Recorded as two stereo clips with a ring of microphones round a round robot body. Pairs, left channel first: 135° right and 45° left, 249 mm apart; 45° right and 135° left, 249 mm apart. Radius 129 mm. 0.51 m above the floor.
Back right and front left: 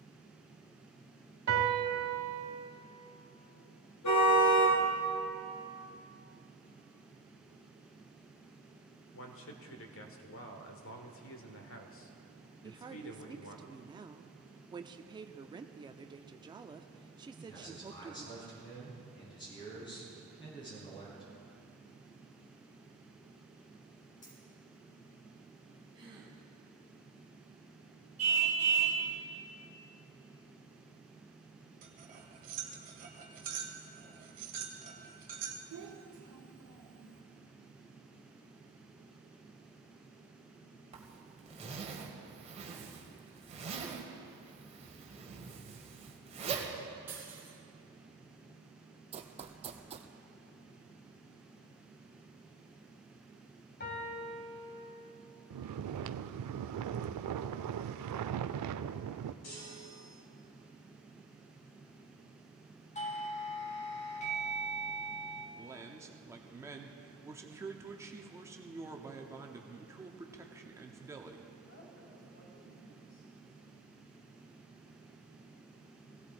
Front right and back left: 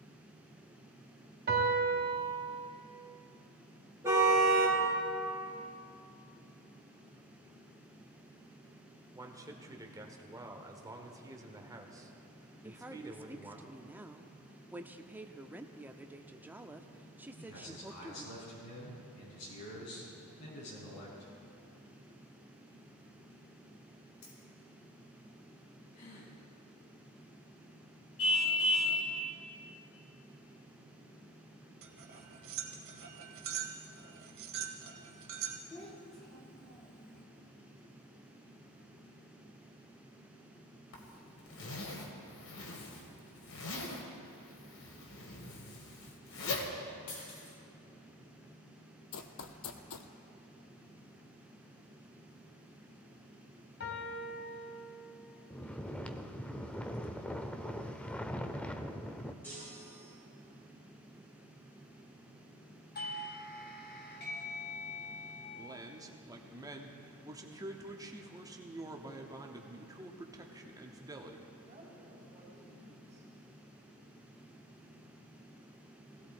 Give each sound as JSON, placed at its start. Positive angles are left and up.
{"t": 1.5, "sound": "a piano", "azimuth_deg": 90, "distance_m": 1.7}
{"t": 4.0, "sound": "a car horn", "azimuth_deg": -145, "distance_m": 3.5}
{"t": 9.1, "sound": "a man speaking", "azimuth_deg": -150, "distance_m": 1.5}
{"t": 12.6, "sound": "a woman speaking", "azimuth_deg": 70, "distance_m": 0.6}
{"t": 17.4, "sound": "a man speaking", "azimuth_deg": -65, "distance_m": 6.5}
{"t": 24.2, "sound": "keys jangling", "azimuth_deg": -75, "distance_m": 3.5}
{"t": 25.9, "sound": "a gasp", "azimuth_deg": -25, "distance_m": 3.0}
{"t": 28.2, "sound": "a car horn", "azimuth_deg": -15, "distance_m": 4.0}
{"t": 31.8, "sound": "cutlery clinking", "azimuth_deg": 100, "distance_m": 1.5}
{"t": 35.7, "sound": "a child speaking", "azimuth_deg": 30, "distance_m": 1.3}
{"t": 40.9, "sound": "a zipper", "azimuth_deg": -20, "distance_m": 1.8}
{"t": 47.1, "sound": "breaking glass", "azimuth_deg": -35, "distance_m": 3.5}
{"t": 49.1, "sound": "running footsteps", "azimuth_deg": -15, "distance_m": 0.9}
{"t": 53.8, "sound": "a piano", "azimuth_deg": -85, "distance_m": 2.0}
{"t": 55.5, "sound": "snoring", "azimuth_deg": 40, "distance_m": 0.5}
{"t": 59.4, "sound": "a chime", "azimuth_deg": -130, "distance_m": 6.5}
{"t": 63.0, "sound": "a doorbell", "azimuth_deg": -80, "distance_m": 1.7}
{"t": 65.6, "sound": "a man speaking", "azimuth_deg": 95, "distance_m": 1.2}
{"t": 71.7, "sound": "a woman speaking", "azimuth_deg": -165, "distance_m": 3.5}